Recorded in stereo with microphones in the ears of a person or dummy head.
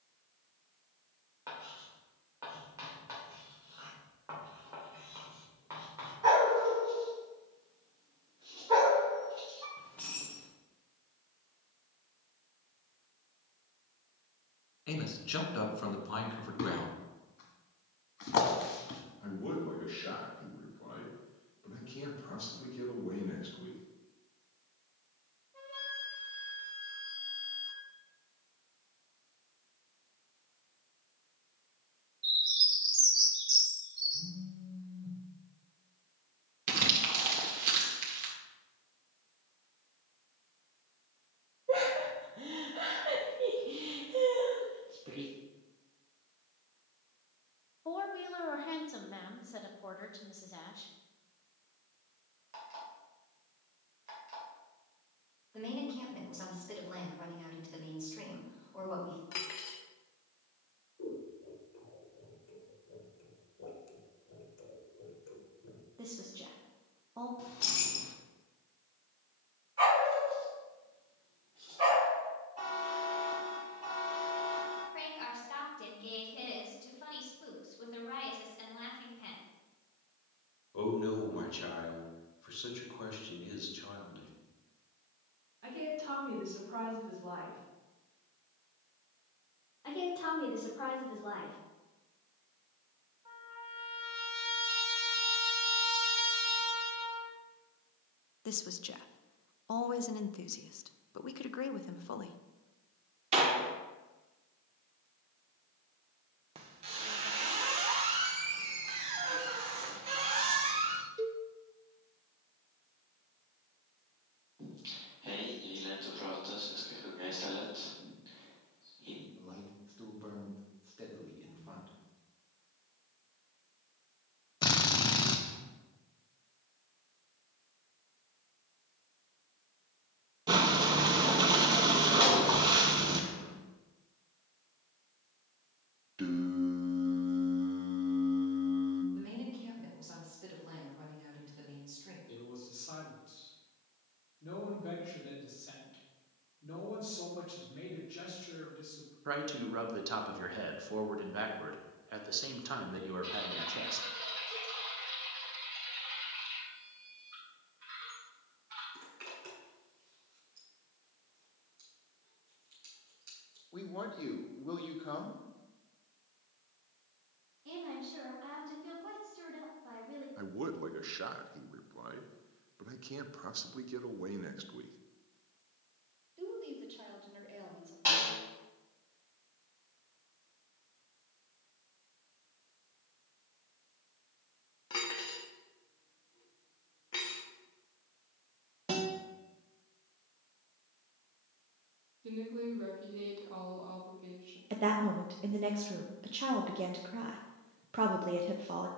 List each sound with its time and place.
1.5 s writing: 20° right (ahead or behind), 2.5 m
6.2 s a dog barking: 20° right (ahead or behind), 1.6 m
9.8 s keys jangling: 5° left (ahead or behind), 1.1 m
14.9 s a man speaking: 85° left, 2 m
16.6 s a thud: 60° left (ahead or behind), 1.7 m
19.2 s a man speaking: 30° left (ahead or behind), 4 m
25.5 s a flute: 5° left (ahead or behind), 3 m
32.2 s a bird: 50° right (ahead or behind), 4 m
34.1 s a phone buzzing: 40° left (ahead or behind), 1.2 m
36.7 s crumpling: 40° right (ahead or behind), 2 m
41.7 s laughter: 35° right (ahead or behind), 0.9 m
47.9 s a woman speaking: 15° left (ahead or behind), 1.1 m
52.5 s an alarm clock: 40° right (ahead or behind), 2.5 m
55.5 s a woman speaking: 10° right (ahead or behind), 4 m
59.3 s cutlery clinking: 50° left (ahead or behind), 1.0 m
61.0 s scissors: 80° left, 1.6 m
66.0 s a woman speaking: 20° right (ahead or behind), 1.2 m
67.4 s keys jangling: 70° left (ahead or behind), 1.3 m
69.8 s a dog barking: 25° right (ahead or behind), 3.5 m
72.6 s a buzzer: 40° right (ahead or behind), 2.5 m
74.9 s a woman speaking: 40° left (ahead or behind), 2 m
80.7 s a man speaking: 65° left (ahead or behind), 2.5 m
85.6 s a woman speaking: 55° right (ahead or behind), 3 m
89.8 s a woman speaking: 20° left (ahead or behind), 3 m
93.2 s a trumpet: 30° right (ahead or behind), 4 m
98.5 s a woman speaking: 65° left (ahead or behind), 0.6 m
103.3 s a gunshot: 30° right (ahead or behind), 1.4 m
106.5 s a squeak: 25° right (ahead or behind), 0.6 m
111.2 s a cowbell: 15° right (ahead or behind), 0.7 m
114.6 s singing: 20° right (ahead or behind), 2.5 m
119.4 s a man speaking: 15° right (ahead or behind), 2.5 m
124.6 s a drill: 20° left (ahead or behind), 0.5 m
130.5 s breathing: 20° right (ahead or behind), 0.7 m
132.2 s breaking glass: 5° left (ahead or behind), 2.5 m
136.2 s singing: 20° right (ahead or behind), 1.0 m
139.1 s a woman speaking: 75° right (ahead or behind), 2.5 m
142.3 s a man speaking: 50° left (ahead or behind), 3 m
149.2 s a man speaking: 65° right (ahead or behind), 1.1 m
153.2 s typing on a keyboard: 55° right (ahead or behind), 3.5 m
158.9 s a zipper: 55° right (ahead or behind), 3.5 m
163.7 s a man speaking: 20° left (ahead or behind), 1.1 m
167.7 s a woman speaking: 70° right (ahead or behind), 2 m
170.4 s a man speaking: 65° right (ahead or behind), 0.6 m
176.4 s a woman speaking: 30° right (ahead or behind), 1.9 m
178.1 s a snare drum: 15° right (ahead or behind), 4 m
184.9 s cutlery clinking: 20° left (ahead or behind), 1.4 m
188.9 s a guitar: 30° right (ahead or behind), 0.9 m
192.2 s a woman speaking: 85° right, 1.1 m
194.7 s a woman speaking: 35° right (ahead or behind), 0.7 m